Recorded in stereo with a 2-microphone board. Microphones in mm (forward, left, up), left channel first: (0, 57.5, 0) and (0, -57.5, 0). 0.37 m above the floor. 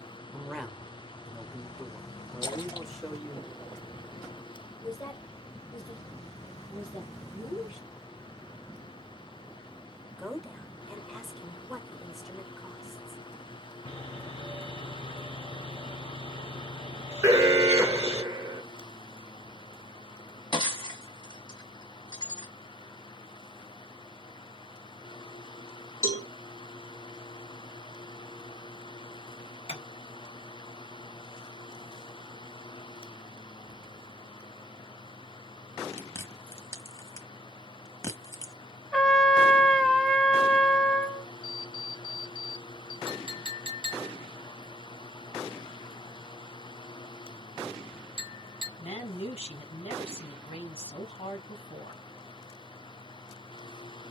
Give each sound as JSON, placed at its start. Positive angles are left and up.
{"t": 0.3, "sound": "a man speaking", "side_deg": 0, "distance_m": 1.0}
{"t": 2.4, "sound": "a splash", "side_deg": 45, "distance_m": 0.6}
{"t": 4.8, "sound": "a woman speaking", "side_deg": 45, "distance_m": 1.2}
{"t": 10.2, "sound": "a woman speaking", "side_deg": 0, "distance_m": 1.1}
{"t": 13.8, "sound": "sawing", "side_deg": 65, "distance_m": 2.5}
{"t": 17.2, "sound": "an alarm", "side_deg": -30, "distance_m": 1.0}
{"t": 20.5, "sound": "breaking glass", "side_deg": 45, "distance_m": 1.7}
{"t": 26.0, "sound": "a cowbell", "side_deg": 30, "distance_m": 2.0}
{"t": 29.7, "sound": "tapping", "side_deg": 65, "distance_m": 2.0}
{"t": 35.9, "sound": "chewing", "side_deg": 25, "distance_m": 0.9}
{"t": 38.9, "sound": "a trumpet", "side_deg": 10, "distance_m": 1.2}
{"t": 41.4, "sound": "an alarm clock", "side_deg": 30, "distance_m": 0.8}
{"t": 43.1, "sound": "a clink", "side_deg": -55, "distance_m": 1.5}
{"t": 48.8, "sound": "a woman speaking", "side_deg": 70, "distance_m": 2.5}